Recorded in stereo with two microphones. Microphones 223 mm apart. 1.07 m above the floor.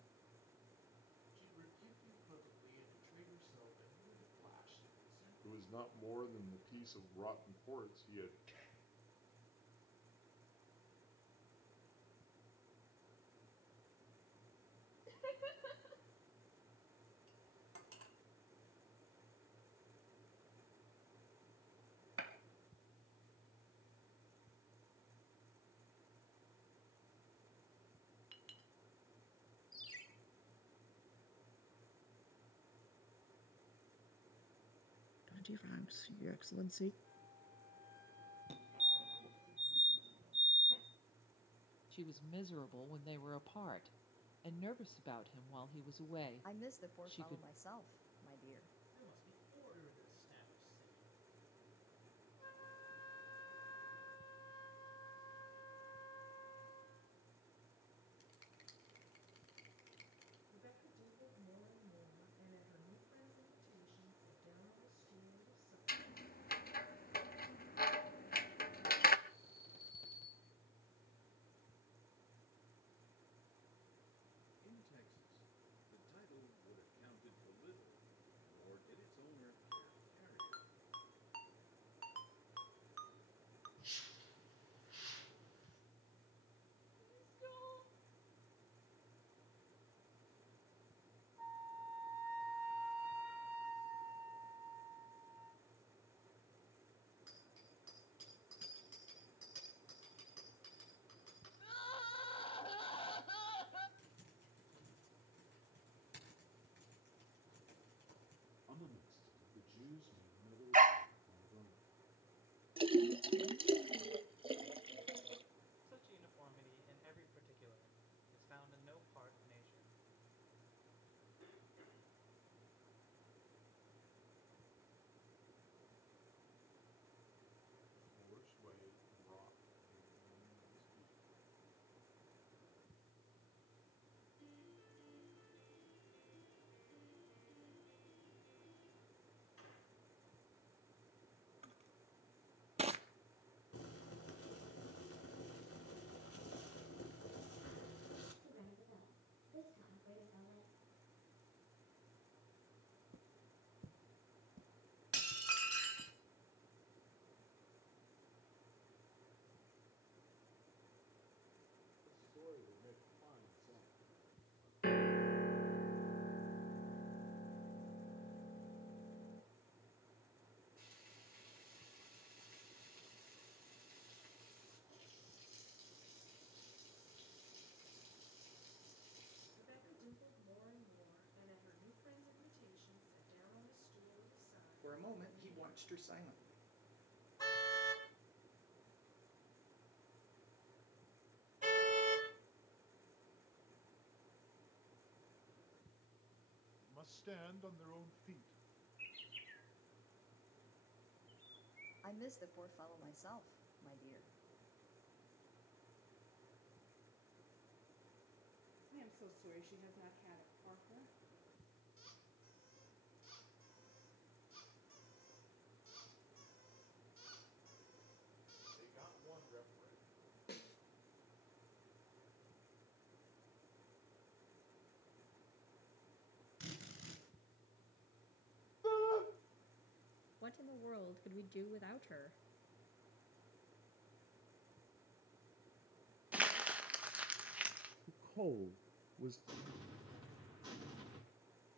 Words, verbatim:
She repeatedly put away and betrayed herself, and knew in a flash that the usurper was not more than the piece of rotten quartz he had twenty francs, Your Excellency. She was miserable when they were apart, and nervous about him while he was away. I miss the fourth bottle could... myself, my dear. There must be order in this snappish city. Rebecca dimpled more and more, and at her new friend's invitation, sat down on the stool to supper. In Texas, the title would have counted for little, nor did its owner care to carry it. Amongst the Jews made another attack upon the garment. Such uniformity in every particular is found in no part of nature. Poor Sway rocked in agony on his feet. This time, way to L A. This story would make a fine song. Rebecca dimpled more and more, and at her new friend's invitation, sat down on the stool at his side. For a moment, he watched her silently. Must stand on their own feet. I miss the poor fellow myself, my dear. I am so sorry she has not had a partner. They got one referee. What in the world could we do without her? The cold was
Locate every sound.
1.4 s a woman speaking: 25° right (ahead or behind), 8 m
5.4 s a man speaking: 20° left (ahead or behind), 2 m
8.5 s whispering: 5° right (ahead or behind), 5 m
15.1 s laughter: 10° left (ahead or behind), 1.8 m
17.3 s cutlery clinking: 70° right (ahead or behind), 1.3 m
22.2 s a gunshot: 75° right (ahead or behind), 1.6 m
28.3 s a clink: 30° right (ahead or behind), 1.3 m
29.7 s a ringtone: 75° left (ahead or behind), 4 m
35.3 s a woman speaking: 60° left (ahead or behind), 0.6 m
37.0 s a flute: 35° right (ahead or behind), 5.5 m
38.5 s a fire alarm: 30° right (ahead or behind), 1.3 m
41.9 s a woman speaking: 25° left (ahead or behind), 0.7 m
46.4 s a woman speaking: 10° left (ahead or behind), 0.9 m
48.9 s a man speaking: 75° right (ahead or behind), 7.5 m
52.4 s a flute: 20° left (ahead or behind), 1.7 m
58.2 s a finger snap: 80° left, 2 m
60.5 s a woman speaking: 65° right (ahead or behind), 7 m
65.9 s scissors: 40° left (ahead or behind), 0.6 m
69.3 s an alarm: 25° right (ahead or behind), 5 m
74.6 s a man speaking: 55° left (ahead or behind), 3 m
79.7 s a ringtone: 80° right, 1.2 m
83.8 s a whoosh: 80° right, 9.5 m
87.0 s crying: 15° left (ahead or behind), 3.5 m
91.4 s a flute: 10° right (ahead or behind), 3 m
97.3 s a bicycle bell: 90° right, 7 m
101.6 s crying: 25° left (ahead or behind), 0.9 m
104.0 s typing on a keyboard: 50° right (ahead or behind), 6 m
108.7 s a man speaking: 30° right (ahead or behind), 3 m
110.7 s a dog barking: 35° right (ahead or behind), 0.7 m
112.8 s a splash: 25° right (ahead or behind), 0.5 m
115.9 s a man speaking: 5° right (ahead or behind), 4 m
121.4 s a cough: 85° right, 9 m
127.9 s a man speaking: centre (ahead or behind), 5 m
134.4 s a piano: 70° right (ahead or behind), 7 m
139.6 s a gunshot: 80° left, 4 m
141.6 s crushing: 30° right (ahead or behind), 0.6 m
143.7 s boiling: 85° left, 2.5 m
148.4 s a woman speaking: 75° right (ahead or behind), 7 m
153.1 s footsteps: 65° right (ahead or behind), 2.5 m; by 156.1 s 45° right (ahead or behind), 3.5 m
155.1 s dishes clattering: 85° right, 1.6 m
162.1 s a man speaking: 15° right (ahead or behind), 3.5 m
164.8 s a piano: 45° left (ahead or behind), 2 m
170.8 s frying: 40° right (ahead or behind), 6 m
174.9 s a running tap: 75° right (ahead or behind), 7 m
179.6 s a woman speaking: 70° right (ahead or behind), 6.5 m
184.8 s a man speaking: 50° right (ahead or behind), 3 m
187.4 s a car horn: 15° left (ahead or behind), 4 m
191.6 s a car horn: 35° right (ahead or behind), 3 m
196.8 s a man speaking: centre (ahead or behind), 1.5 m
199.0 s a bird: 10° left (ahead or behind), 2.5 m
202.0 s a woman speaking: 15° left (ahead or behind), 1.9 m
208.9 s a woman speaking: 45° right (ahead or behind), 2 m
212.0 s a squeak: 70° right (ahead or behind), 3 m
218.7 s a man speaking: 20° right (ahead or behind), 7 m
220.5 s a snare drum: 45° left (ahead or behind), 1.4 m
226.6 s a drill: 65° right (ahead or behind), 3.5 m
228.8 s a shout: 15° left (ahead or behind), 3.5 m
230.4 s a woman speaking: 50° left (ahead or behind), 1.1 m
236.3 s crumpling: 5° right (ahead or behind), 1.1 m
238.1 s a woman speaking: 40° right (ahead or behind), 0.6 m
239.5 s an explosion: 20° right (ahead or behind), 6.5 m